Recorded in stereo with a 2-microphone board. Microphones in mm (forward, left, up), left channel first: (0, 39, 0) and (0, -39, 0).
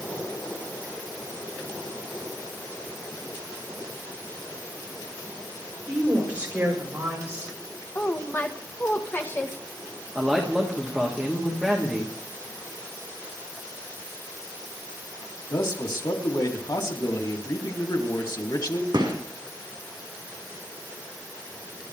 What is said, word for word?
Do you want to scare the mice? Oh, my poor precious. A light lunch was brought in with brandy. Thus was swept away the possibility of reaping the reward so richly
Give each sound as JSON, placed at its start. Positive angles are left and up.
{"t": 5.9, "sound": "a woman speaking", "side_deg": -15, "distance_m": 7.0}
{"t": 8.0, "sound": "a woman speaking", "side_deg": 25, "distance_m": 1.3}
{"t": 10.2, "sound": "a man speaking", "side_deg": 0, "distance_m": 2.5}
{"t": 15.5, "sound": "a man speaking", "side_deg": 70, "distance_m": 3.0}
{"t": 18.9, "sound": "a gunshot", "side_deg": -70, "distance_m": 5.0}